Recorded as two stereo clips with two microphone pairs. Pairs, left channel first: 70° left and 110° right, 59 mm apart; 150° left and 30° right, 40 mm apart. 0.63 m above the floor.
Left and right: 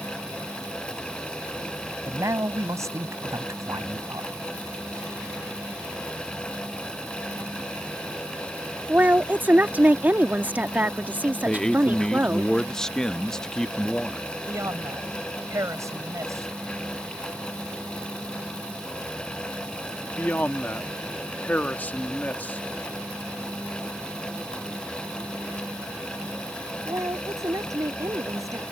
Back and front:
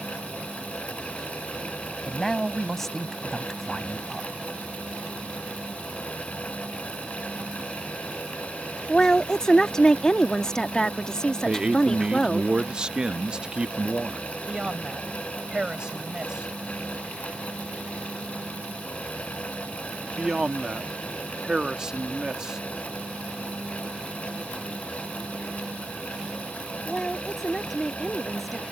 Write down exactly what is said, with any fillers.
But now we must think about climbing up. Well, it's enough to make anyone step backward to see such they funny clothes. They ate the meat and wore the skins to keep them warm. Beyond that, Paris and Mist. Beyond that, Paris and Mist. Well, it's enough to make anyone step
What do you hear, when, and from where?
2.0 s a man speaking: 125° right
8.9 s a woman speaking: 140° right
11.4 s a man speaking: 5° left
14.5 s a man speaking: 95° right
20.2 s a man speaking: 35° left
26.9 s a woman speaking: 115° right